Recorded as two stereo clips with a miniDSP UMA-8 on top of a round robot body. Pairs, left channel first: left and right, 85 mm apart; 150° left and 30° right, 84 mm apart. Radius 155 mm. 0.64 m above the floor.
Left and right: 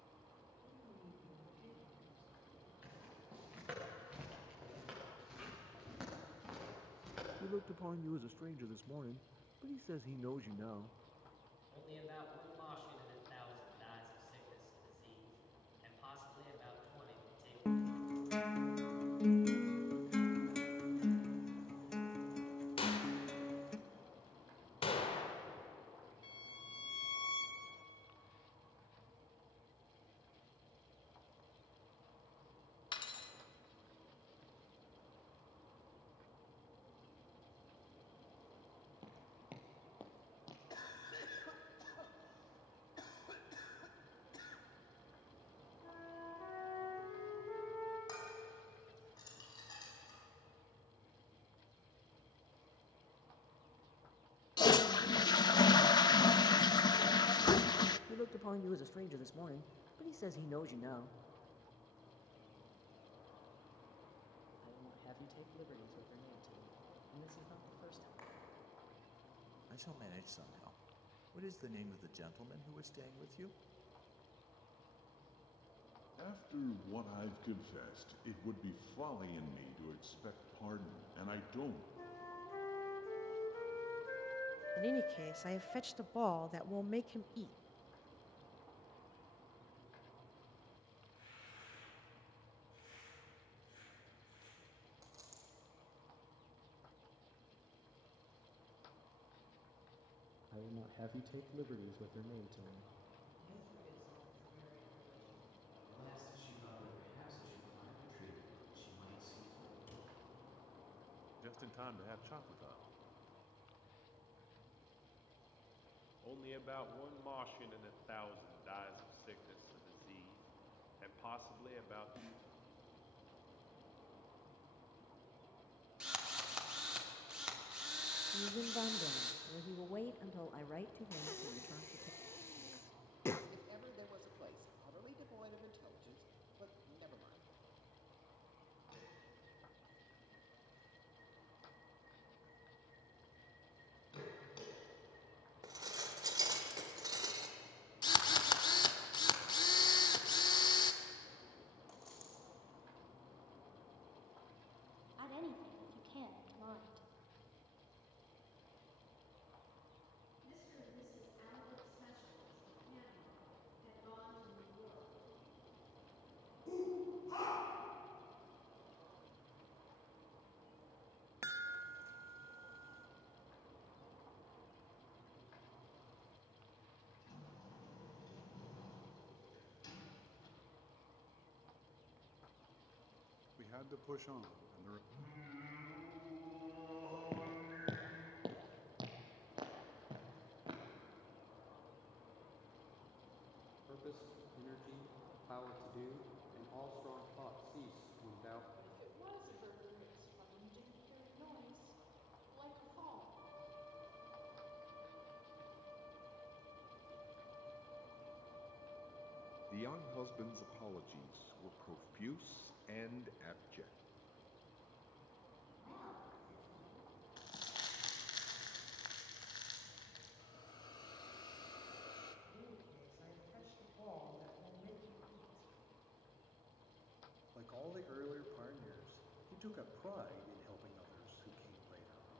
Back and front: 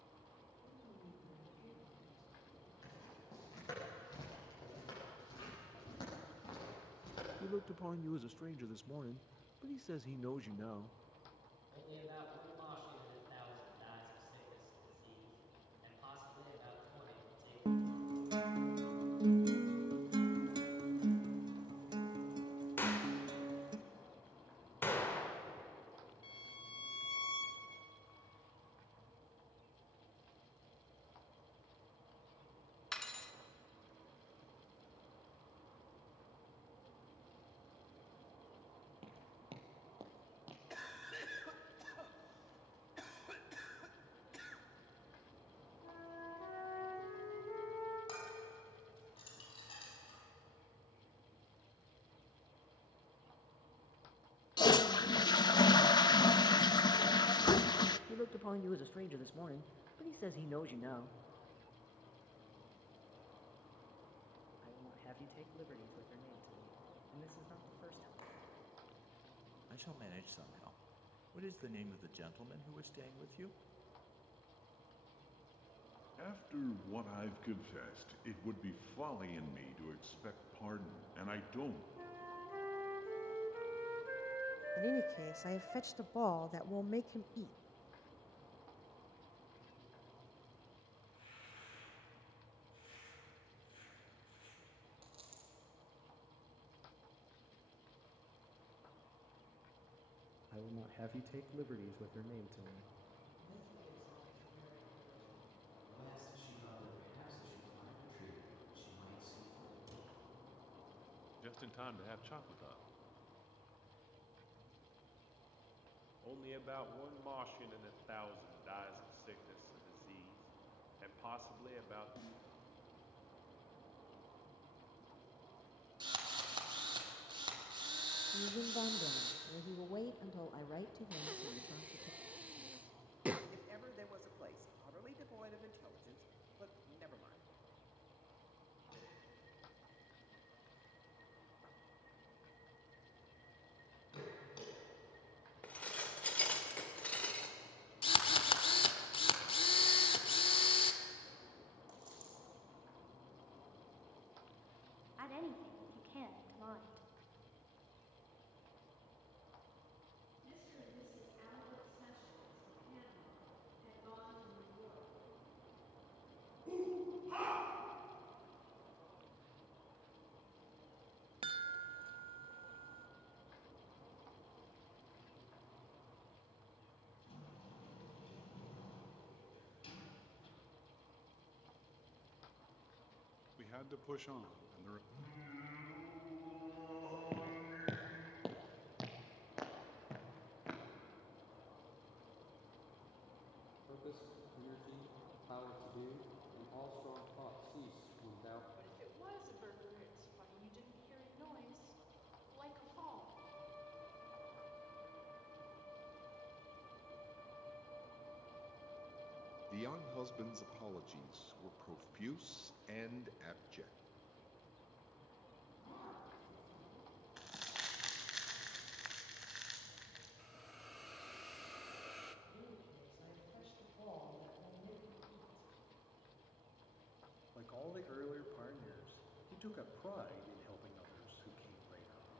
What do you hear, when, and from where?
0.6 s a woman speaking: 160° right, 3 m
2.8 s footsteps: 160° right, 8.5 m; by 7.3 s 175° left, 9 m
7.4 s a man speaking: 115° right, 0.5 m
11.7 s a man speaking: 10° left, 6.5 m
17.6 s a guitar: 5° left, 0.7 m
22.8 s a gunshot: 80° left, 1.7 m
26.2 s a violin: 120° left, 0.9 m
32.9 s cutlery clinking: 65° left, 1.1 m
39.0 s footsteps: 45° right, 1.2 m; by 40.6 s 40° left, 1.5 m
40.7 s a cough: 55° left, 2.5 m
45.8 s a flute: 155° left, 7 m
48.1 s dishes clattering: 135° left, 4.5 m
54.6 s a toilet flushing: 120° left, 0.5 m
58.1 s a man speaking: 90° left, 0.9 m
64.6 s a man speaking: 85° left, 1.5 m
68.2 s a clap: 155° left, 6.5 m
69.7 s a man speaking: 75° right, 1.0 m
76.2 s a man speaking: 75° left, 1.0 m
82.0 s a flute: 35° left, 1.7 m
84.8 s a woman speaking: straight behind, 0.6 m
91.0 s tearing paper: 125° left, 6 m
95.0 s a dropped coin: 35° right, 3 m
100.5 s a man speaking: 85° right, 0.9 m
103.4 s a woman speaking: 165° left, 7.5 m
105.8 s a man speaking: 125° left, 8.5 m
109.9 s a drawer: 20° left, 3.5 m
111.4 s a man speaking: 135° right, 1.0 m
116.2 s a man speaking: 25° left, 1.5 m
122.2 s a snare drum: 170° right, 1.4 m
126.0 s a drill: 10° right, 2.5 m
128.3 s a woman speaking: 150° left, 0.9 m
131.1 s breathing: 40° left, 0.9 m
133.5 s a man speaking: 95° right, 1.7 m
138.9 s an alarm: 115° left, 6 m
145.6 s dishes clattering: 135° right, 1.6 m
148.0 s a drill: 130° left, 1.0 m
151.9 s a dropped coin: 10° left, 5.5 m
155.2 s a woman speaking: 100° right, 2.5 m
160.4 s a woman speaking: 40° left, 8.5 m
166.7 s a shout: 45° left, 2.5 m
171.4 s a chime: 30° right, 0.5 m
177.2 s a sliding door: 135° left, 3 m
183.6 s a man speaking: 115° right, 0.9 m
185.1 s singing: 160° right, 8 m
187.3 s footsteps: 35° left, 0.6 m; by 190.8 s 125° right, 3 m
193.9 s a man speaking: 170° left, 1.8 m
198.8 s a woman speaking: 110° right, 3.5 m
203.4 s a violin: 135° right, 6.5 m
209.7 s a man speaking: 45° left, 0.9 m
215.8 s a woman speaking: 170° left, 9.5 m
217.4 s crumpling: 55° left, 0.6 m
220.4 s a hiss: 55° left, 1.4 m
222.4 s a woman speaking: 155° left, 4.5 m
227.6 s a man speaking: 145° right, 1.9 m